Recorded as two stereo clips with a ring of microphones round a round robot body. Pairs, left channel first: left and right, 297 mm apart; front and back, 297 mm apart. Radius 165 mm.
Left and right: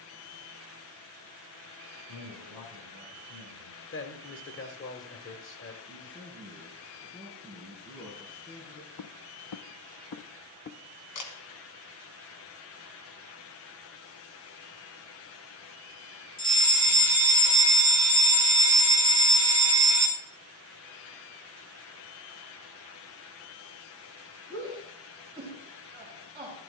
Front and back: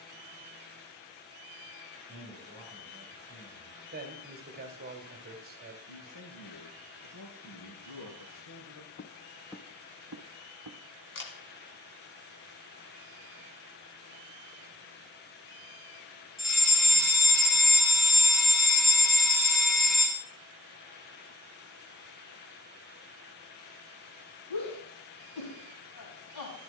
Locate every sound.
2.1 s a man speaking: 115° left, 3.5 m
3.9 s a man speaking: 125° left, 1.9 m
5.8 s a man speaking: 10° left, 5 m
9.0 s footsteps: 60° left, 0.7 m; by 10.8 s 145° left, 1.2 m
11.2 s a camera shutter: 55° left, 1.7 m
16.4 s a fire alarm: 95° left, 3 m
24.5 s a shout: 10° right, 3.5 m